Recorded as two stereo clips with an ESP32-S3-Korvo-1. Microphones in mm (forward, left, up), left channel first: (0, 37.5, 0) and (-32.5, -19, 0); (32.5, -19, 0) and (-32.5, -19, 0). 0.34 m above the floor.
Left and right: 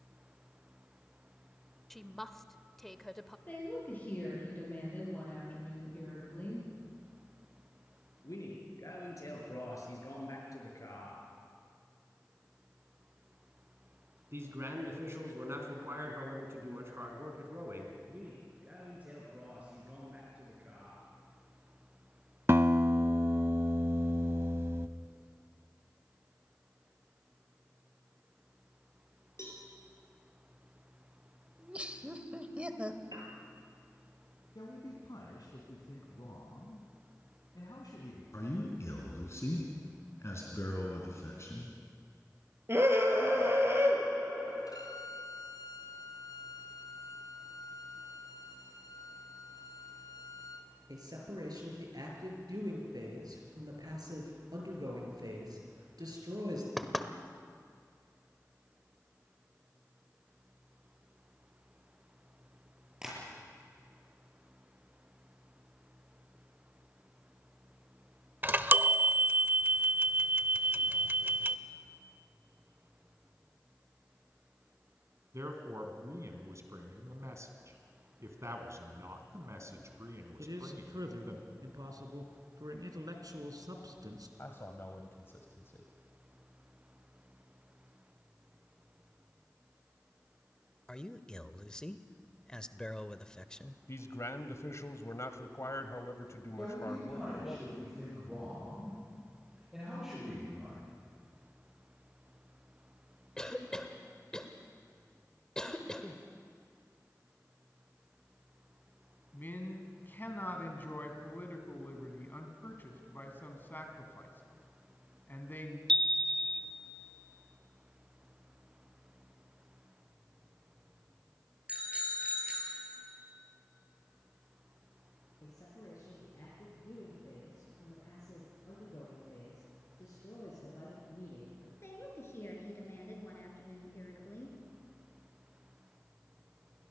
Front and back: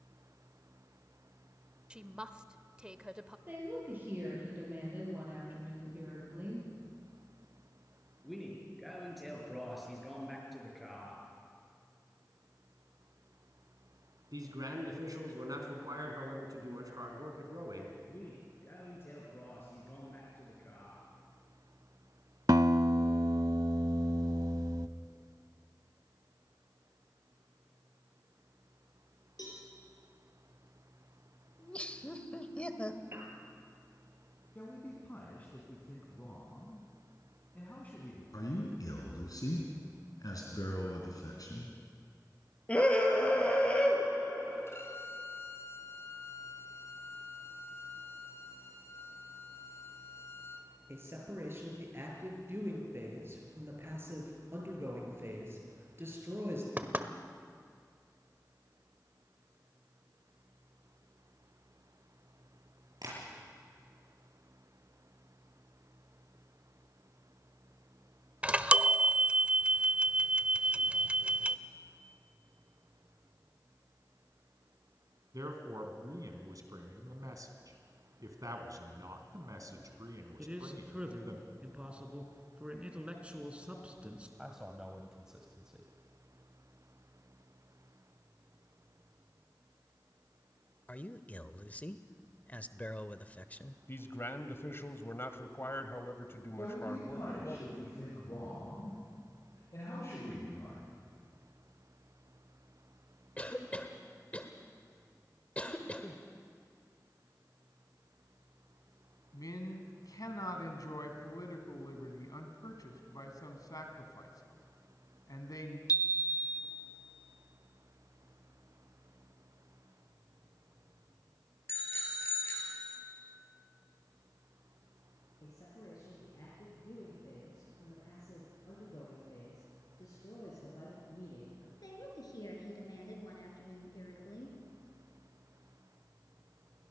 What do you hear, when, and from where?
1.9 s a woman speaking: 135° left, 0.9 m
3.5 s a woman speaking: 120° left, 8.5 m
8.2 s a man speaking: 90° left, 6 m
14.3 s a man speaking: 165° right, 4 m
18.1 s a man speaking: 55° right, 4 m
22.5 s a guitar: 170° right, 0.7 m
29.4 s a cowbell: 15° left, 5.5 m
31.6 s laughter: 60° right, 1.6 m
33.1 s a piano: 130° right, 4.5 m
34.5 s a man speaking: 65° left, 3.5 m
38.3 s a man speaking: 15° left, 3.5 m
42.7 s a scream: 70° right, 6.5 m
44.7 s a violin: 50° left, 3.5 m
50.9 s a man speaking: 130° right, 6.5 m
56.8 s knocking: 145° left, 1.2 m
63.0 s tapping: 160° left, 7 m
68.4 s a chime: 130° right, 0.7 m
75.3 s a man speaking: 160° right, 3 m
80.4 s a man speaking: 105° right, 3.5 m
84.4 s a man speaking: 100° left, 1.6 m
90.9 s a man speaking: straight ahead, 0.9 m
93.9 s a man speaking: 40° left, 1.7 m
96.6 s a man speaking: 35° right, 10 m
103.4 s a cough: 5° left, 1.4 m
109.3 s a man speaking: 5° left, 3 m
115.9 s a chime: 20° right, 1.5 m
121.7 s a bicycle bell: 50° right, 5 m
125.4 s a man speaking: 25° left, 5.5 m
131.8 s a woman speaking: 10° left, 5.5 m